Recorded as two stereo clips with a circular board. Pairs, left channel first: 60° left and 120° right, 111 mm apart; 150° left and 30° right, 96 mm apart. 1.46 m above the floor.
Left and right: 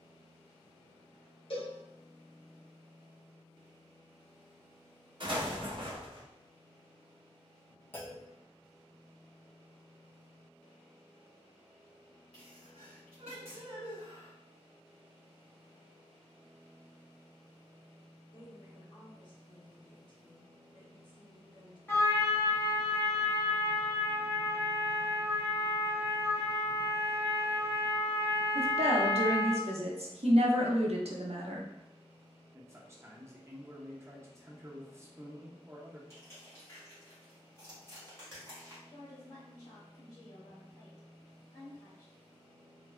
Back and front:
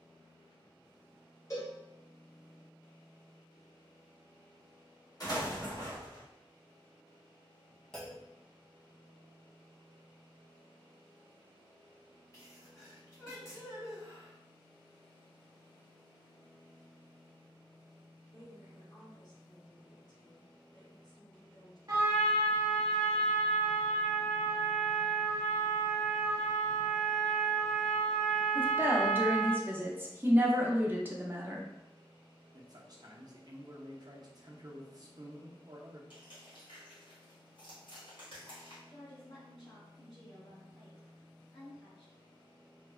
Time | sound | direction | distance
1.5 | a cowbell | 95° left | 1.2 m
5.2 | an explosion | 160° right | 1.0 m
7.9 | a clunk | 80° left | 0.6 m
12.3 | a sneeze | 145° right | 1.1 m
18.3 | a woman speaking | 105° left | 1.0 m
21.9 | a trumpet | 5° right | 0.9 m
28.6 | a woman speaking | 100° right | 0.6 m
32.5 | a man speaking | 60° right | 0.6 m
36.1 | crushing | 125° left | 1.2 m
38.9 | a woman speaking | 115° left | 1.7 m